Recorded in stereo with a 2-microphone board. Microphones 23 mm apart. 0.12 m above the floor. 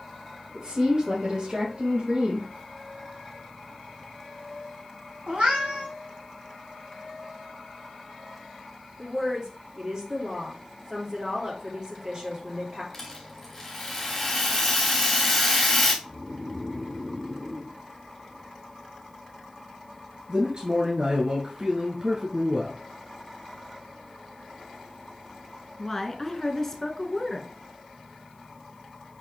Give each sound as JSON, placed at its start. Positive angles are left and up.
{"t": 0.5, "sound": "a woman speaking", "side_deg": -35, "distance_m": 3.0}
{"t": 5.3, "sound": "a cat meowing", "side_deg": -65, "distance_m": 2.5}
{"t": 9.0, "sound": "a woman speaking", "side_deg": -35, "distance_m": 2.5}
{"t": 12.9, "sound": "a rattle", "side_deg": 15, "distance_m": 2.5}
{"t": 16.0, "sound": "snoring", "side_deg": -30, "distance_m": 4.5}
{"t": 20.3, "sound": "a man speaking", "side_deg": -40, "distance_m": 1.4}
{"t": 25.8, "sound": "a woman speaking", "side_deg": 15, "distance_m": 1.4}